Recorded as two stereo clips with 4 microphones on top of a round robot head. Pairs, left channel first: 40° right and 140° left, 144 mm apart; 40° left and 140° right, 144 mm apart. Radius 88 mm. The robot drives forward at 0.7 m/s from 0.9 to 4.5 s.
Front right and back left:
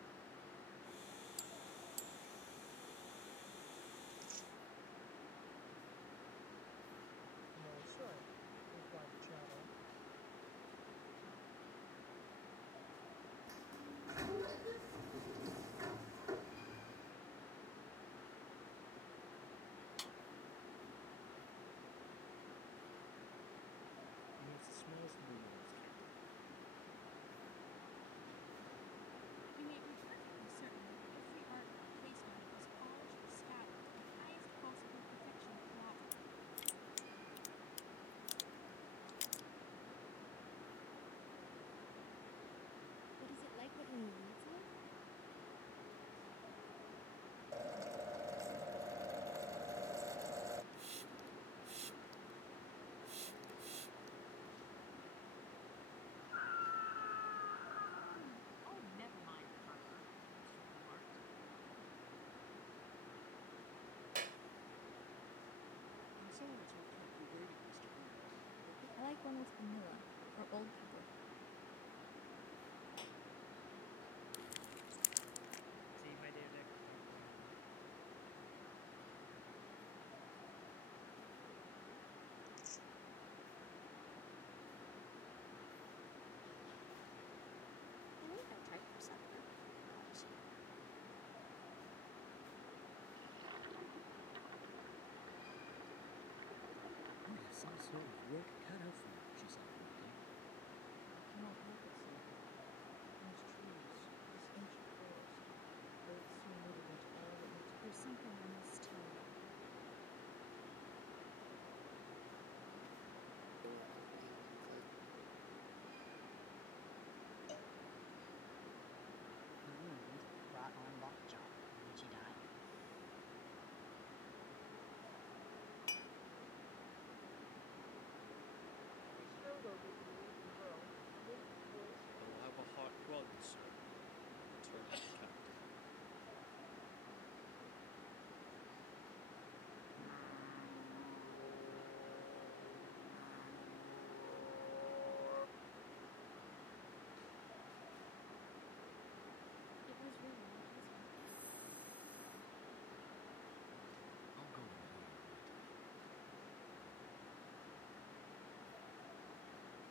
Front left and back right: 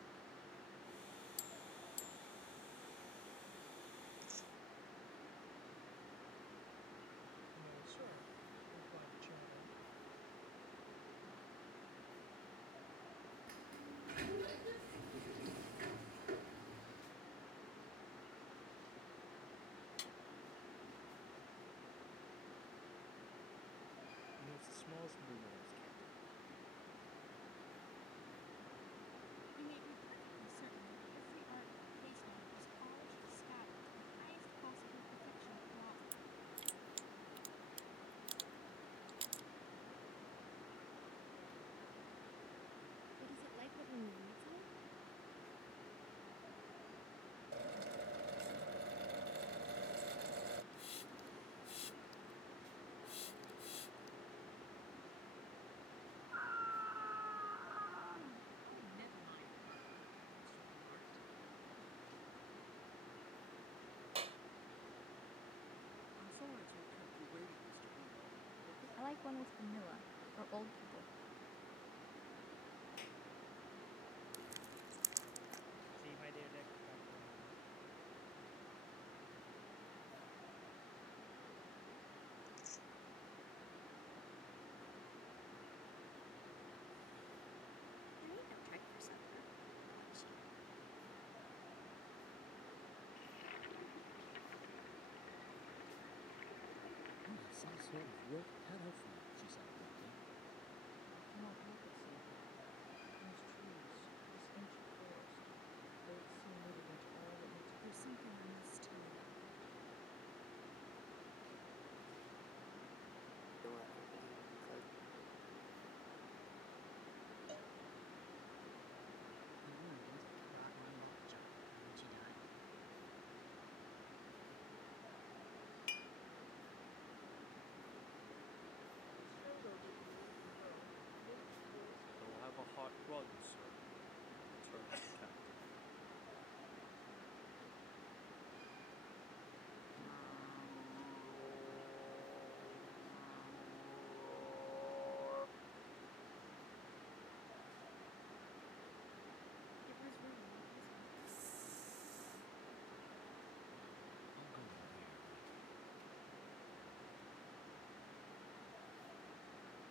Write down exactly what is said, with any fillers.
Also, we've got a channel. And it's the smallest of the units. We may be perfectly certain that every article placed on it was polished or scoured to the highest possible perfection of quality. But is it like what we need here? I like one with vanilla, or old people. I think I tried for something. Some sort of work cut out for me, she said quickly. I cannot look at something. Those trees, this ancient forest, birds seem moving into all that makes there's something in this too. The wind brought on lockjaw when she died. We'll have a hot run, sir. Returned the captain. It was really I'll go in there.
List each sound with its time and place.
1.4 s a bell: 55° left; by 2.2 s 110° left
4.1 s tearing paper: 145° left; by 4.5 s 150° left
7.5 s a woman speaking: 150° right
13.5 s a sliding door: 155° right
20.0 s a snare drum: 50° left
24.4 s a man speaking: 45° right
29.6 s a woman speaking: straight ahead
36.1 s crushing: 85° right
43.2 s a woman speaking: 95° right
47.5 s a drill: 150° right
50.7 s a hiss: 95° left
56.3 s a scream: 60° right
58.6 s a woman speaking: 120° right
64.2 s a clap: 170° left
66.2 s a man speaking: 150° left
69.0 s a woman speaking: 40° right
73.0 s a clap: 20° left
74.3 s crushing: 70° right
76.0 s a man speaking: 55° right
82.5 s tearing paper: straight ahead
88.2 s a woman speaking: 25° left
93.2 s a toilet flushing: 80° left
97.3 s a man speaking: 20° right
101.1 s a woman speaking: 5° right
107.8 s a woman speaking: 135° right
113.6 s a microwave: 120° left
117.5 s a cowbell: 85° right
119.7 s a man speaking: 135° right
125.9 s dishes clattering: 25° left
129.2 s a woman speaking: 55° left
132.2 s a man speaking: 35° right
134.7 s a sneeze: 20° right
139.9 s singing: 20° right
149.9 s a woman speaking: 15° left
151.2 s a hiss: 140° right
154.4 s a man speaking: 20° left